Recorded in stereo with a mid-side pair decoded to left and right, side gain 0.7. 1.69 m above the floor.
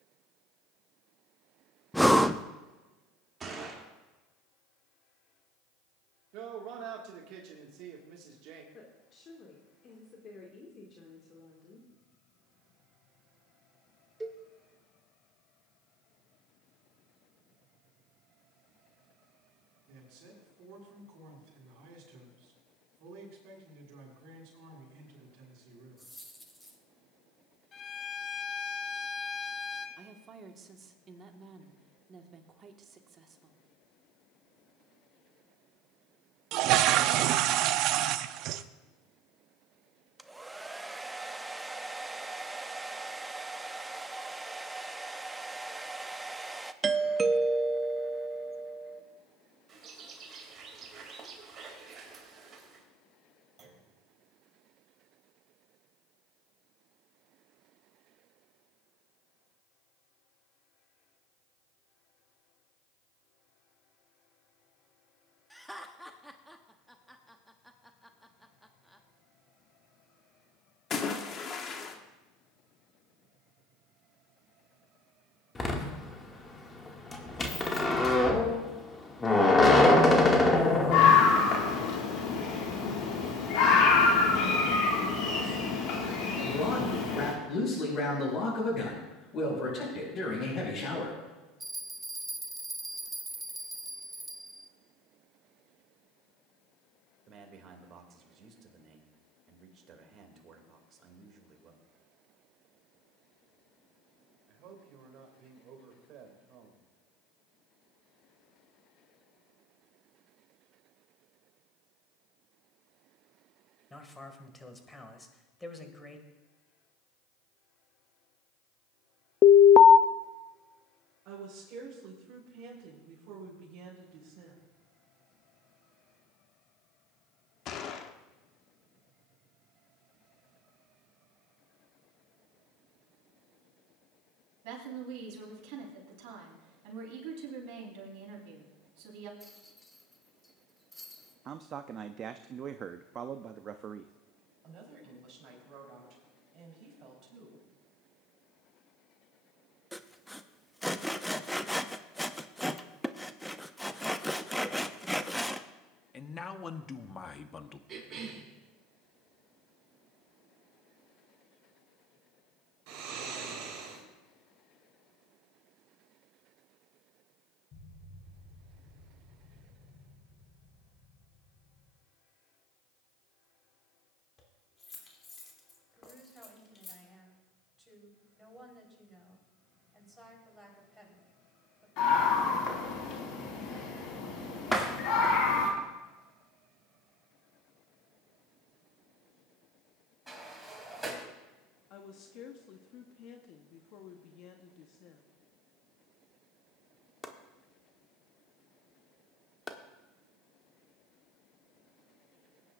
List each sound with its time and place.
1.9 s breathing: straight ahead, 0.6 m
3.4 s a gunshot: 25° right, 2.5 m
6.3 s a man speaking: 65° right, 2.0 m
8.7 s a woman speaking: 40° left, 2 m
14.2 s a cowbell: 15° right, 1.2 m
19.9 s a man speaking: 60° right, 6 m
26.0 s a dropped coin: 5° left, 6.5 m
27.7 s a violin: 35° left, 1.3 m
30.0 s a woman speaking: 35° right, 1.7 m
36.5 s a toilet flushing: 60° right, 0.5 m
40.2 s a hair dryer: 10° right, 0.6 m
46.8 s a doorbell: 25° right, 0.6 m
49.7 s a bird: 35° right, 3 m
53.6 s a clunk: 30° right, 4 m
65.5 s laughter: straight ahead, 1.0 m
70.9 s a splash: 40° left, 1.6 m
75.5 s a door slam: 20° left, 2 m
80.9 s a scream: 70° left, 2.0 m
86.4 s a man speaking: 40° left, 5.5 m
91.6 s a bell: 10° right, 0.9 m
97.3 s a man speaking: 40° right, 2.5 m
104.5 s a man speaking: 55° right, 2.5 m
113.9 s a man speaking: 10° left, 2 m
119.4 s an alarm: 45° left, 0.6 m
121.2 s a woman speaking: 55° right, 4.5 m
127.7 s a gunshot: 50° left, 1.0 m
134.6 s a woman speaking: 65° right, 4 m
139.4 s a rattle: 10° left, 1.6 m
141.4 s a man speaking: 40° right, 0.5 m
144.6 s a woman speaking: 40° right, 4 m
149.9 s sawing: straight ahead, 0.6 m
156.1 s a man speaking: 30° left, 0.9 m
157.9 s a cough: 35° right, 4.5 m
162.9 s snoring: 65° right, 4 m
167.7 s an explosion: 55° left, 6.5 m
174.4 s keys jangling: 25° left, 3 m
175.9 s a woman speaking: 5° right, 4 m
182.0 s a scream: 60° left, 5 m
184.7 s a door slam: straight ahead, 2.5 m
190.3 s a sliding door: 5° right, 3 m
191.9 s a woman speaking: 60° left, 1.0 m
197.2 s chopping: 15° left, 1.3 m